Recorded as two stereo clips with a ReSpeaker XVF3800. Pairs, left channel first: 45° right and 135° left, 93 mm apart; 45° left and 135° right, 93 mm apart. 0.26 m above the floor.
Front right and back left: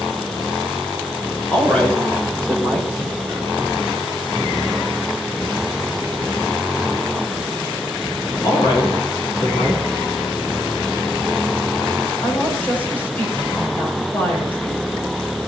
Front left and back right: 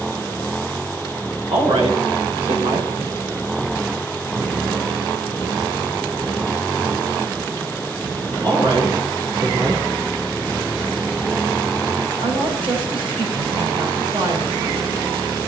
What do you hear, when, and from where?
1.5 s a woman speaking: 125° right, 7 m
8.4 s a woman speaking: 95° right, 6.5 m
12.2 s a woman speaking: 115° right, 7 m